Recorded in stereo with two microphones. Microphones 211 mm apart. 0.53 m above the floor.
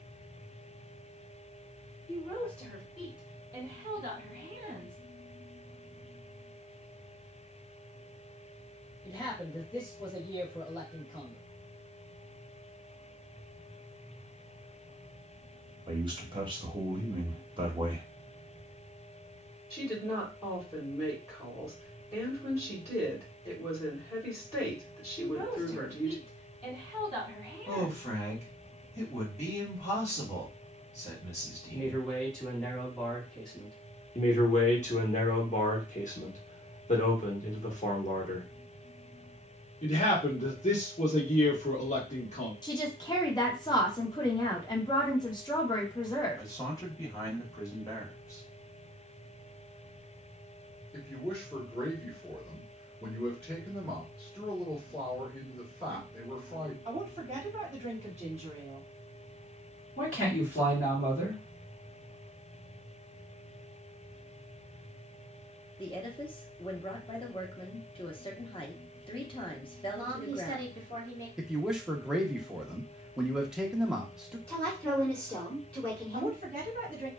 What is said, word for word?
He rose to her feet and held out her hands. It happened that this was a year for electing Congress. I used to pass the whole evening that way. She did not often make calls, and when she did, it was in heavy state that she he went rose through to her, her duty. And held out her hands. Oh, Frank, it would be impossible, said Missus Dean. He made her way to a narrow barred casement. He made her way to a narrow barred casement that opened into the farm larder. It happened that this was a year for electing Congress. She just carried that sauce and pudding out and brought in some strawberry preserve. I sauntered behind the prison barracks. If you wish for gravy for them, when you have taken them up, stir a little flour into the fat they were fried. I won't forget about the drink of ginger ale. Why can't you fly now, Mother? The edifice, when brought by the workmen to a certain height, three times fell Long to the he ground. Studied before he made. If you wish for gravy for them, when you have taken them up, stir. Shall I throw in a stone to waken him? I won't forget about the drink.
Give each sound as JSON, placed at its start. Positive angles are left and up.
{"t": 2.1, "sound": "a woman speaking", "side_deg": 15, "distance_m": 1.5}
{"t": 9.0, "sound": "a man speaking", "side_deg": 20, "distance_m": 0.8}
{"t": 15.9, "sound": "a man speaking", "side_deg": -25, "distance_m": 1.0}
{"t": 19.7, "sound": "a woman speaking", "side_deg": 15, "distance_m": 1.5}
{"t": 25.2, "sound": "a woman speaking", "side_deg": 25, "distance_m": 1.4}
{"t": 27.7, "sound": "a man speaking", "side_deg": 35, "distance_m": 1.6}
{"t": 31.7, "sound": "a man speaking", "side_deg": 0, "distance_m": 1.2}
{"t": 34.1, "sound": "a man speaking", "side_deg": 35, "distance_m": 0.9}
{"t": 39.8, "sound": "a man speaking", "side_deg": 35, "distance_m": 1.1}
{"t": 42.6, "sound": "a woman speaking", "side_deg": 20, "distance_m": 0.7}
{"t": 46.3, "sound": "a man speaking", "side_deg": 15, "distance_m": 0.9}
{"t": 50.9, "sound": "a man speaking", "side_deg": 5, "distance_m": 1.4}
{"t": 56.9, "sound": "a woman speaking", "side_deg": -30, "distance_m": 1.4}
{"t": 60.0, "sound": "a man speaking", "side_deg": 40, "distance_m": 1.6}
{"t": 65.8, "sound": "a woman speaking", "side_deg": 25, "distance_m": 0.7}
{"t": 70.0, "sound": "a woman speaking", "side_deg": 40, "distance_m": 1.6}
{"t": 71.4, "sound": "a man speaking", "side_deg": -5, "distance_m": 0.6}
{"t": 74.5, "sound": "a woman speaking", "side_deg": 5, "distance_m": 1.3}
{"t": 76.1, "sound": "a woman speaking", "side_deg": -40, "distance_m": 1.3}